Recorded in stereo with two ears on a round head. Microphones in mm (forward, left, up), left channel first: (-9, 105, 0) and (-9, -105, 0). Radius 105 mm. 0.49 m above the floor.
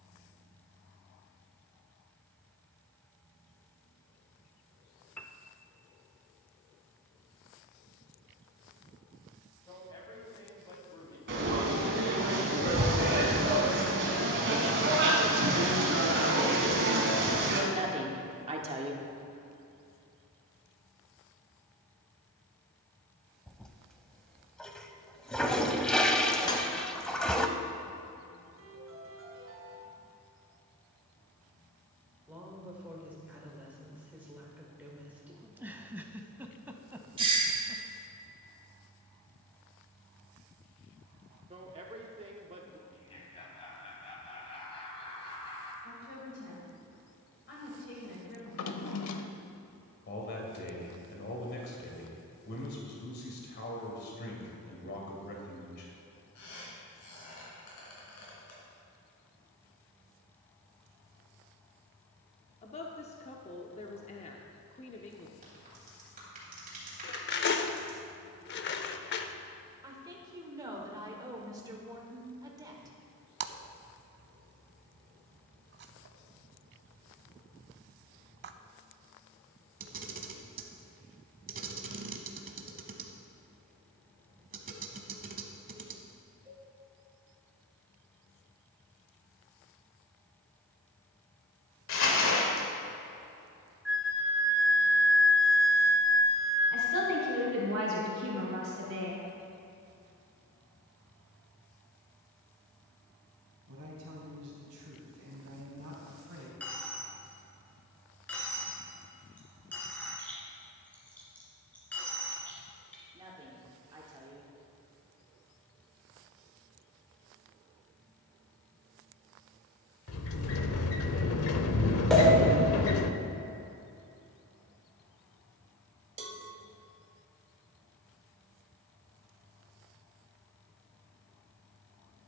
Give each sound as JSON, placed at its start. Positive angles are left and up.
{"t": 5.2, "sound": "a piano", "side_deg": 5, "distance_m": 0.6}
{"t": 9.7, "sound": "a man speaking", "side_deg": 20, "distance_m": 3.0}
{"t": 11.3, "sound": "frying", "side_deg": -50, "distance_m": 2.0}
{"t": 17.7, "sound": "a woman speaking", "side_deg": -25, "distance_m": 1.2}
{"t": 23.5, "sound": "a toilet flushing", "side_deg": 5, "distance_m": 0.7}
{"t": 26.5, "sound": "a pop", "side_deg": 20, "distance_m": 1.2}
{"t": 28.6, "sound": "a piano", "side_deg": -65, "distance_m": 3.0}
{"t": 32.3, "sound": "a woman speaking", "side_deg": -5, "distance_m": 1.8}
{"t": 35.4, "sound": "a giggle", "side_deg": -10, "distance_m": 0.6}
{"t": 37.2, "sound": "a doorbell", "side_deg": -20, "distance_m": 1.2}
{"t": 41.5, "sound": "a man speaking", "side_deg": -25, "distance_m": 0.8}
{"t": 42.9, "sound": "laughter", "side_deg": 25, "distance_m": 2.5}
{"t": 45.8, "sound": "a woman speaking", "side_deg": 50, "distance_m": 3.0}
{"t": 48.5, "sound": "a drawer", "side_deg": 80, "distance_m": 0.8}
{"t": 50.1, "sound": "a man speaking", "side_deg": 45, "distance_m": 2.0}
{"t": 56.4, "sound": "a squeak", "side_deg": 85, "distance_m": 3.5}
{"t": 62.6, "sound": "a woman speaking", "side_deg": 30, "distance_m": 0.8}
{"t": 65.4, "sound": "a crack", "side_deg": -35, "distance_m": 3.5}
{"t": 67.0, "sound": "cutlery clinking", "side_deg": 45, "distance_m": 0.6}
{"t": 69.8, "sound": "a woman speaking", "side_deg": -15, "distance_m": 1.6}
{"t": 73.4, "sound": "a splash", "side_deg": -45, "distance_m": 0.6}
{"t": 79.8, "sound": "a camera shutter", "side_deg": -35, "distance_m": 1.0}
{"t": 86.5, "sound": "a cowbell", "side_deg": -10, "distance_m": 4.0}
{"t": 91.9, "sound": "crumpling", "side_deg": 60, "distance_m": 1.7}
{"t": 93.8, "sound": "a flute", "side_deg": 0, "distance_m": 1.4}
{"t": 96.7, "sound": "a woman speaking", "side_deg": -60, "distance_m": 3.0}
{"t": 103.7, "sound": "a man speaking", "side_deg": -65, "distance_m": 3.0}
{"t": 106.6, "sound": "a dropped coin", "side_deg": 5, "distance_m": 2.0}
{"t": 113.1, "sound": "a woman speaking", "side_deg": -20, "distance_m": 1.4}
{"t": 120.1, "sound": "a sliding door", "side_deg": 70, "distance_m": 0.7}
{"t": 122.1, "sound": "a pop", "side_deg": 0, "distance_m": 2.0}
{"t": 126.2, "sound": "a cowbell", "side_deg": -30, "distance_m": 1.0}